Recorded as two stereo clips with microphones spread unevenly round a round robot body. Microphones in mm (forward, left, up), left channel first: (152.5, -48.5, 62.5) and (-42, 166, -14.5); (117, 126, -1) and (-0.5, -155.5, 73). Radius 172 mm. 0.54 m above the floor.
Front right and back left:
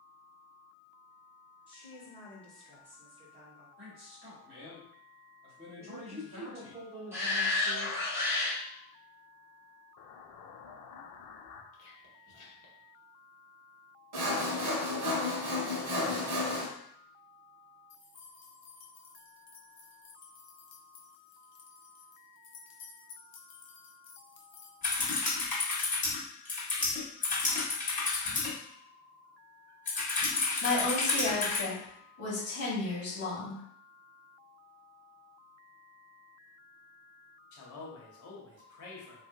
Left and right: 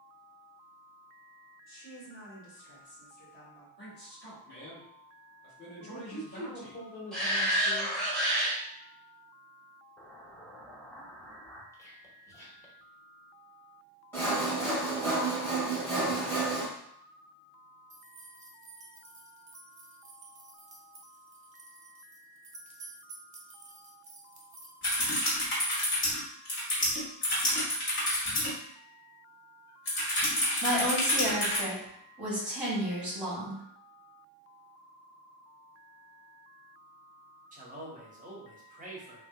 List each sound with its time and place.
1.7 s a woman speaking: 30° left, 1.5 m; by 3.7 s 110° left, 1.0 m
3.8 s a man speaking: 105° left, 1.3 m
5.8 s a woman speaking: 95° left, 0.9 m
7.1 s a shout: 115° left, 0.9 m
10.0 s an explosion: 15° right, 0.5 m
11.7 s whispering: 5° right, 1.3 m
14.1 s sawing: 150° left, 0.6 m
17.9 s keys jangling: 40° right, 0.7 m
24.8 s typing on a keyboard: 20° left, 1.5 m
30.6 s a woman speaking: 15° right, 1.7 m
37.5 s a man speaking: 40° right, 1.0 m